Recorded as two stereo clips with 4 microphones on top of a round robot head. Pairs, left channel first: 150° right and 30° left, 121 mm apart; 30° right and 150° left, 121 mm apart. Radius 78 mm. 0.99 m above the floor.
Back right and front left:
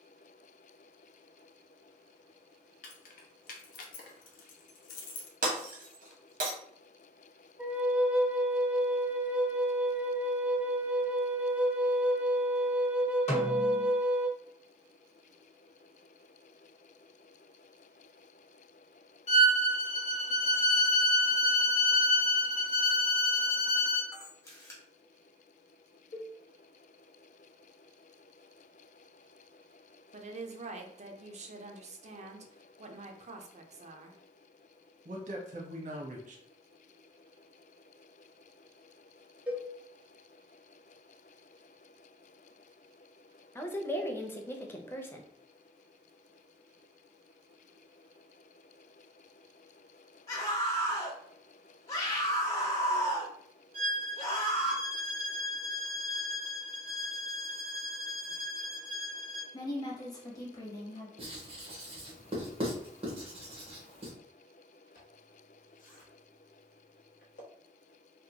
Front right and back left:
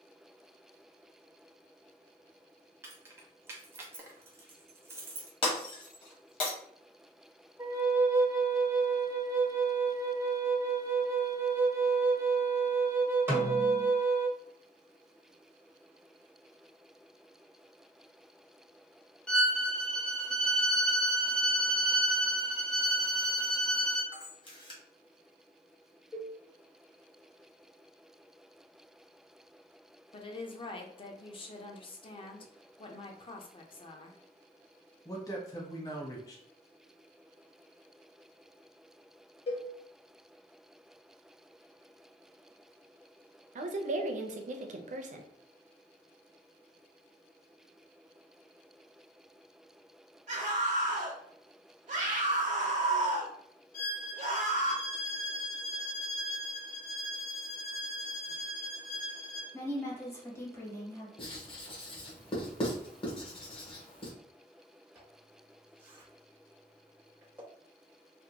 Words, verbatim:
But it is right that you should understand what my prospects are. What depth have we now reached? I was a very insignificant person. Many methods for deep breathing have...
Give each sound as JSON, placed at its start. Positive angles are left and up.
{"t": 2.8, "sound": "keys jangling", "azimuth_deg": -140, "distance_m": 0.7}
{"t": 5.4, "sound": "breaking glass", "azimuth_deg": 20, "distance_m": 1.2}
{"t": 7.6, "sound": "a flute", "azimuth_deg": 105, "distance_m": 0.7}
{"t": 13.3, "sound": "a snare drum", "azimuth_deg": -140, "distance_m": 1.4}
{"t": 19.3, "sound": "a violin", "azimuth_deg": -115, "distance_m": 0.7}
{"t": 24.1, "sound": "a camera shutter", "azimuth_deg": -80, "distance_m": 1.2}
{"t": 26.1, "sound": "a cowbell", "azimuth_deg": -120, "distance_m": 1.1}
{"t": 30.1, "sound": "a woman speaking", "azimuth_deg": 15, "distance_m": 0.7}
{"t": 35.0, "sound": "a man speaking", "azimuth_deg": 30, "distance_m": 1.0}
{"t": 39.5, "sound": "a cowbell", "azimuth_deg": -45, "distance_m": 0.9}
{"t": 43.5, "sound": "a woman speaking", "azimuth_deg": 140, "distance_m": 0.6}
{"t": 50.3, "sound": "a scream", "azimuth_deg": 155, "distance_m": 0.7}
{"t": 53.7, "sound": "a violin", "azimuth_deg": -5, "distance_m": 1.1}
{"t": 59.5, "sound": "a woman speaking", "azimuth_deg": -95, "distance_m": 1.3}
{"t": 61.2, "sound": "writing", "azimuth_deg": 0, "distance_m": 1.2}
{"t": 65.0, "sound": "a zipper", "azimuth_deg": -140, "distance_m": 1.0}